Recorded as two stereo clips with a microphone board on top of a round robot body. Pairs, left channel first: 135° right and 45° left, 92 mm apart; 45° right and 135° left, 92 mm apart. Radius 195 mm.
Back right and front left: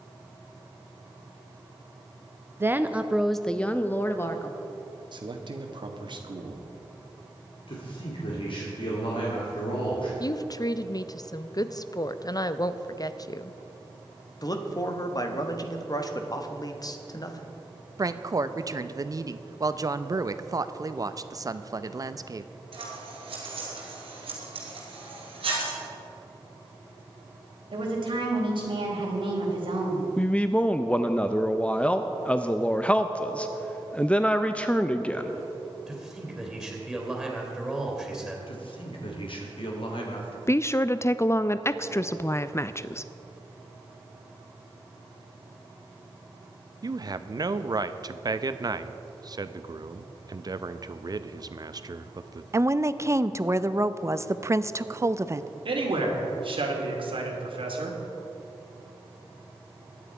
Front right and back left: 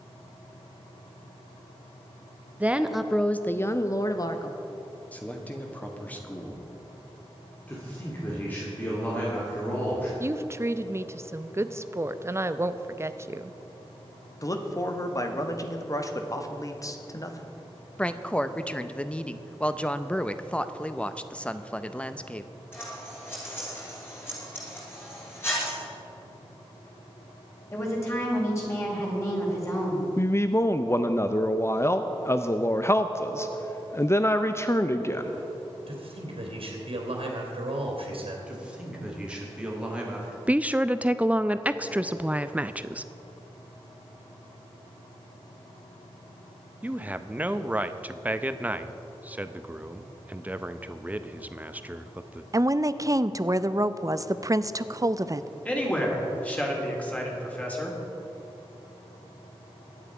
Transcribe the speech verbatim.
Then uprose the young Lord of Arkell. Selecting a proper school. To think that he should be alive after all. You've treated me to some good sport, and I won't forget you. To look for her by rummaging in the brushwood often leads to nothing. Frank Court returned to the meeting, while John Berwick thoughtfully watched the sun-flooded landscape. There was a time when each man had a name of his own. We bemoaned one another a while, as the Lord helped us, and then I returned again. To think that he should be alive after all, she said. To think that he should be alive after... Be sure to take along an extra supply of matches. You have no right to beg at night, said the groom, endeavoring to rid his master of the... And when they came to where the rope was, the prince took hold of it. Anywhere, shouted the excited professor.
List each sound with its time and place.
2.6 s a woman speaking: 80° left, 0.9 m; by 4.6 s 80° right, 1.3 m
5.1 s a man speaking: 25° left, 1.8 m
7.7 s a man speaking: 115° right, 2.5 m
10.2 s a woman speaking: 170° right, 0.8 m
14.4 s a man speaking: 95° right, 1.5 m
18.0 s a woman speaking: 25° left, 0.8 m
22.7 s scissors: 20° left, 3 m
27.7 s a woman speaking: 15° left, 3.5 m
30.2 s a man speaking: 70° right, 0.8 m
35.9 s a man speaking: 135° left, 3 m
38.5 s a man speaking: 145° right, 3 m
40.5 s a woman speaking: 165° right, 0.6 m
46.8 s a man speaking: 65° left, 0.9 m
52.5 s a woman speaking: 95° left, 0.6 m
55.6 s a man speaking: 30° left, 2.5 m